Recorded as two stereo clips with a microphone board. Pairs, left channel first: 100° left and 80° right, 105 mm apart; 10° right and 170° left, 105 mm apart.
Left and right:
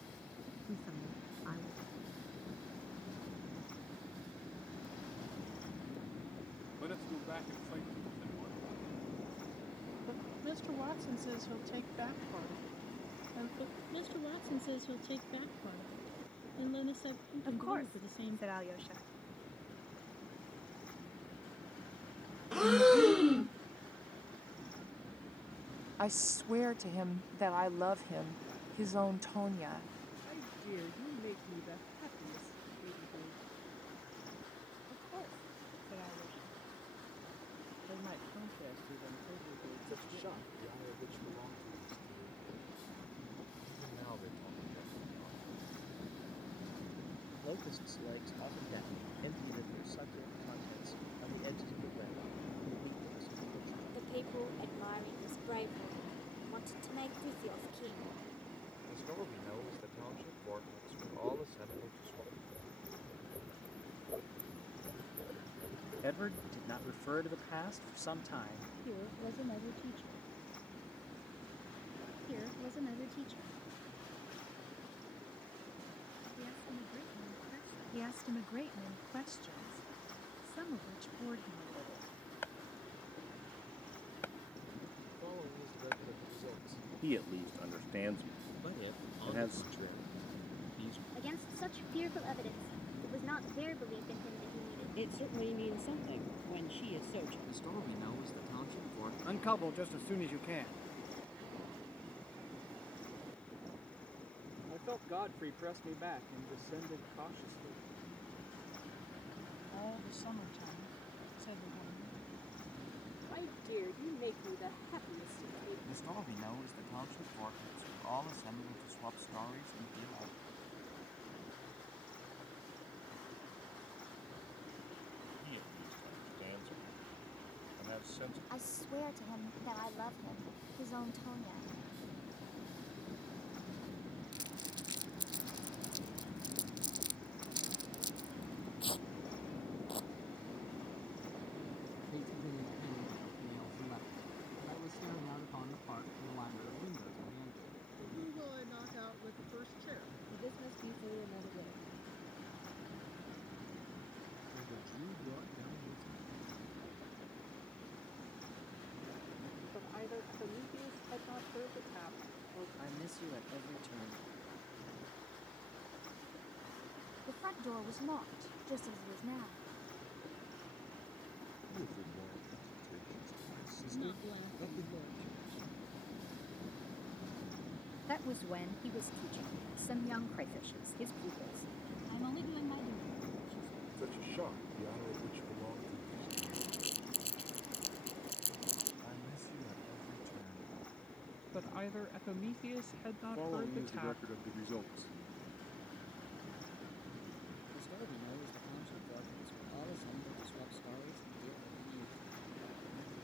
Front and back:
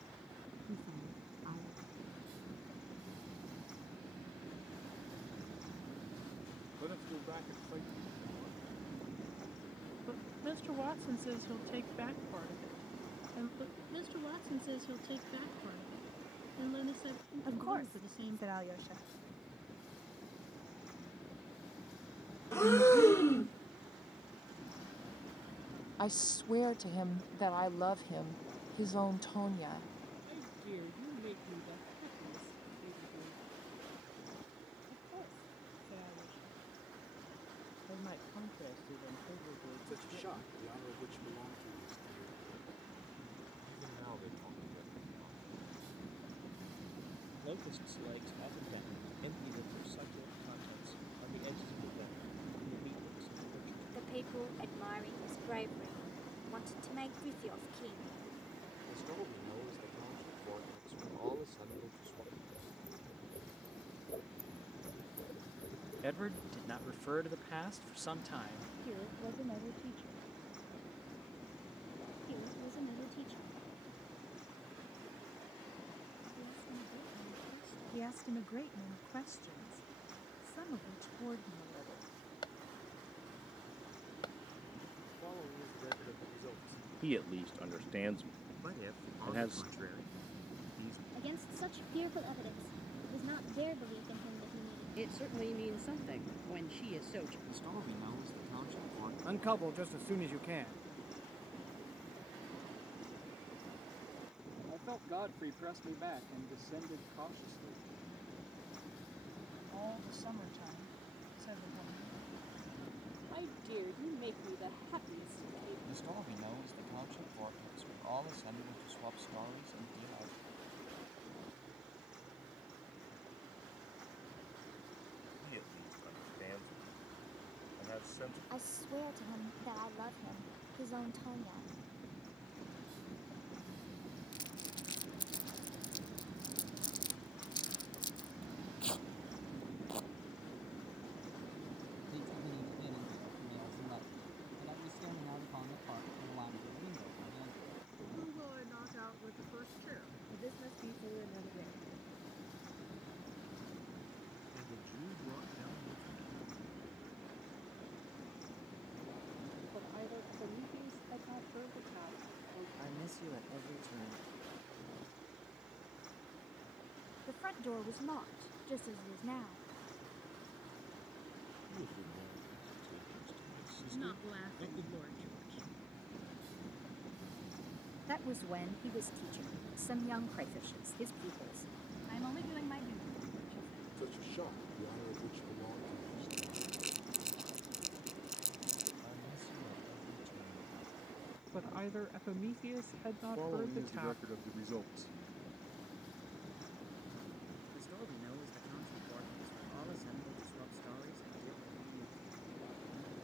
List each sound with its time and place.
0.7 s a woman speaking: 165° right
6.8 s a man speaking: 175° right
10.1 s a woman speaking: 120° right
13.6 s a woman speaking: 130° left
17.4 s a woman speaking: 155° right
22.5 s breathing: 5° right
26.0 s a woman speaking: 30° right
30.2 s a woman speaking: 160° left
34.9 s a woman speaking: 175° right
37.9 s a woman speaking: 50° right
39.9 s a man speaking: 100° right
43.6 s a man speaking: 135° left
47.4 s a man speaking: 150° left
53.9 s a woman speaking: 75° left
58.9 s a man speaking: 155° right
61.2 s scissors: 5° right
66.0 s a man speaking: 80° left
68.8 s a woman speaking: 90° left
72.3 s a woman speaking: 5° left
76.4 s a woman speaking: 25° left
77.9 s a woman speaking: 25° left
82.4 s a clap: 30° left
85.1 s a man speaking: 80° right
87.0 s a man speaking: 115° right
88.6 s a man speaking: 110° left
91.2 s a woman speaking: 175° left
95.0 s a woman speaking: 90° left
97.5 s a man speaking: 140° left
99.2 s a man speaking: 135° left
104.7 s a man speaking: 140° right
109.7 s a woman speaking: 125° left
113.3 s a woman speaking: 145° left
115.9 s a man speaking: 165° left
125.4 s a man speaking: 70° right
128.5 s a woman speaking: 135° left
134.3 s crumpling: 45° right
138.4 s tearing paper: 70° left
142.1 s a man speaking: 150° left
148.0 s a woman speaking: 125° right
150.3 s a woman speaking: 55° left
154.5 s a man speaking: 120° right
159.7 s a woman speaking: 170° left
162.8 s a man speaking: 160° right
167.3 s a woman speaking: 75° right
171.7 s a man speaking: 160° left
173.9 s a woman speaking: 80° left
178.1 s a woman speaking: 140° left
182.1 s a woman speaking: 65° left
184.0 s a man speaking: 10° right
186.3 s crumpling: 85° left
189.0 s a man speaking: 165° left
191.5 s a woman speaking: 160° left
193.2 s a man speaking: 150° left
197.7 s a man speaking: 110° left